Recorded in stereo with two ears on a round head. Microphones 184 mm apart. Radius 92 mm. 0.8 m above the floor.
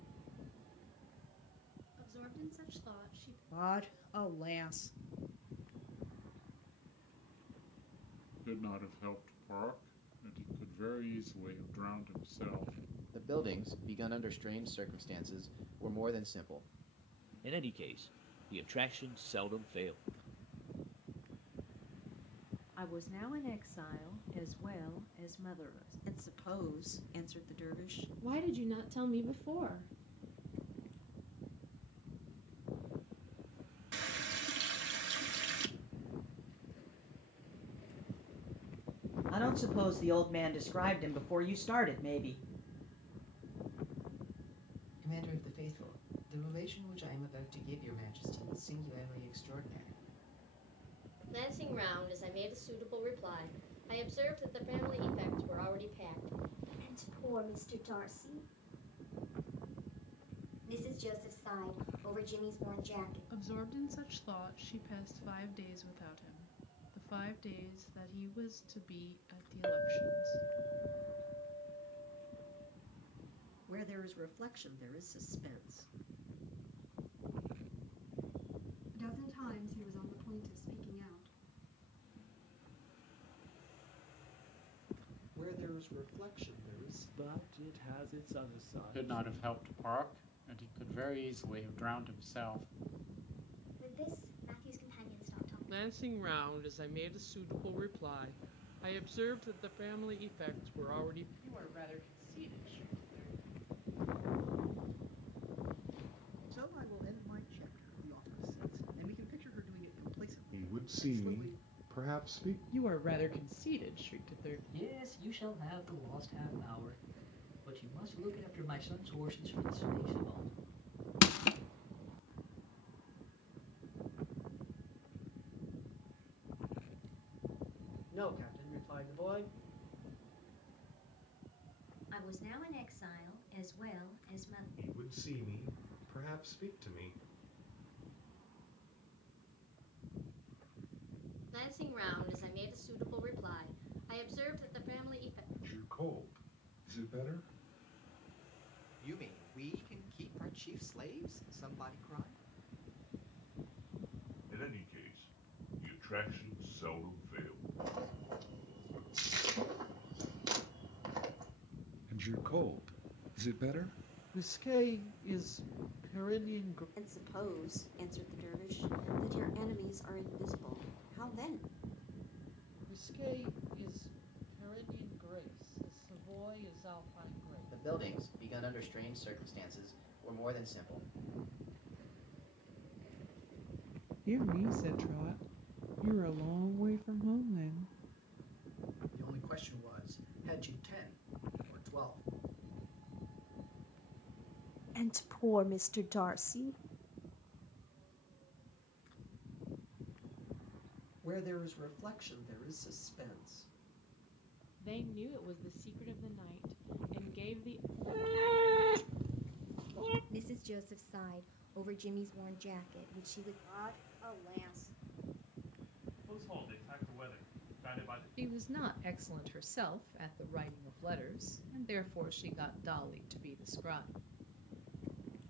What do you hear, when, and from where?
2.0 s a woman speaking: 60° right (ahead or behind), 2 m; by 3.4 s 40° right (ahead or behind), 1.6 m
3.5 s a woman speaking: 40° left (ahead or behind), 1.0 m
8.4 s a man speaking: 50° left (ahead or behind), 1.1 m
13.1 s a man speaking: 25° right (ahead or behind), 0.9 m
17.4 s a man speaking: 30° right (ahead or behind), 0.5 m
22.8 s a woman speaking: 10° left (ahead or behind), 1.2 m
26.1 s a woman speaking: 60° left (ahead or behind), 1.2 m
28.2 s a woman speaking: 30° right (ahead or behind), 1.1 m
33.9 s a running tap: 60° right (ahead or behind), 1.1 m
39.3 s a man speaking: 5° left (ahead or behind), 1.5 m
45.0 s a man speaking: 25° left (ahead or behind), 4.5 m
51.3 s a woman speaking: 35° right (ahead or behind), 2.5 m
56.8 s a woman speaking: 35° left (ahead or behind), 3.5 m
60.7 s a woman speaking: 30° left (ahead or behind), 6 m
63.3 s a woman speaking: 50° left (ahead or behind), 1.1 m
69.6 s a clink: 5° left (ahead or behind), 1.1 m
73.7 s a man speaking: 60° right (ahead or behind), 1.7 m
78.9 s a woman speaking: 5° left (ahead or behind), 6.5 m
85.3 s a man speaking: 25° right (ahead or behind), 2.5 m
87.2 s a man speaking: 40° right (ahead or behind), 1.4 m
88.9 s a man speaking: 5° left (ahead or behind), 1.7 m
93.8 s a woman speaking: 45° left (ahead or behind), 3.5 m
95.7 s a woman speaking: 50° right (ahead or behind), 0.7 m
101.4 s a woman speaking: 5° left (ahead or behind), 5.5 m
106.5 s a man speaking: 65° right (ahead or behind), 1.5 m
110.5 s a man speaking: 20° right (ahead or behind), 1.0 m
112.7 s a woman speaking: 45° left (ahead or behind), 0.7 m
114.7 s a man speaking: centre (ahead or behind), 4.5 m
121.2 s crushing: 85° left, 0.7 m
128.1 s a man speaking: 25° left (ahead or behind), 3 m
132.1 s a woman speaking: 45° left (ahead or behind), 3 m
134.8 s a man speaking: 40° left (ahead or behind), 3 m
141.5 s a woman speaking: 70° right (ahead or behind), 2.5 m
145.5 s a man speaking: 10° left (ahead or behind), 4 m
149.0 s a man speaking: 5° left (ahead or behind), 2 m
154.5 s a man speaking: 15° left (ahead or behind), 4.5 m
157.8 s a splash: 20° right (ahead or behind), 2.5 m
162.1 s a man speaking: 50° right (ahead or behind), 0.7 m
164.3 s a man speaking: 15° left (ahead or behind), 1.1 m
167.0 s a woman speaking: 15° left (ahead or behind), 1.7 m
172.9 s a man speaking: 20° right (ahead or behind), 1.5 m
177.7 s a man speaking: 25° left (ahead or behind), 4 m
184.3 s a woman speaking: 40° right (ahead or behind), 0.5 m
189.2 s a man speaking: 70° right (ahead or behind), 2.5 m
194.9 s a woman speaking: 15° left (ahead or behind), 0.6 m
201.2 s a man speaking: 15° left (ahead or behind), 4 m
204.8 s a woman speaking: 30° left (ahead or behind), 1.1 m
207.9 s a cat meowing: 25° right (ahead or behind), 0.5 m
210.3 s a woman speaking: 40° right (ahead or behind), 0.9 m
213.7 s a woman speaking: 10° right (ahead or behind), 2 m
216.3 s a man speaking: centre (ahead or behind), 4.5 m
218.4 s a woman speaking: 45° right (ahead or behind), 1.0 m